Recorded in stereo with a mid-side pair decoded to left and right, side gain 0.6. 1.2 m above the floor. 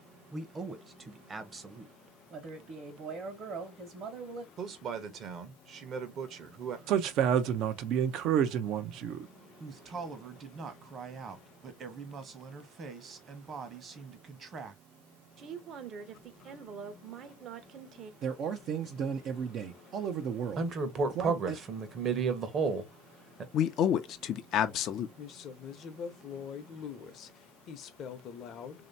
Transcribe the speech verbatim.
We owe it to the absolute. Whether it be a boy or a girl, his mother will... Close by the town, she met a butcher who... Such fads are not to be encouraged in one's youth. Ruth Tolliver did not cry out, but every muscle in her face and body seemed to contract. She wondered if the envelope might not contain... There are things done every day, all over the world. Time to report Clark progress from the Committee of the Whole. We owe it to the absolute. Miss Elizabeth Lloyd Lewis. He spelled aloud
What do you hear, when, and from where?
0.3 s a man speaking: 30° right, 0.9 m
2.3 s a man speaking: 50° right, 1.2 m
4.6 s a man speaking: 55° right, 1.0 m
6.9 s a man speaking: 65° right, 0.7 m
9.6 s a man speaking: 45° right, 1.2 m
15.4 s a woman speaking: 50° right, 0.9 m
18.2 s a man speaking: 55° right, 0.6 m
20.6 s a man speaking: 45° right, 1.0 m
23.5 s a man speaking: 55° left, 0.6 m
25.2 s a woman speaking: 55° left, 0.9 m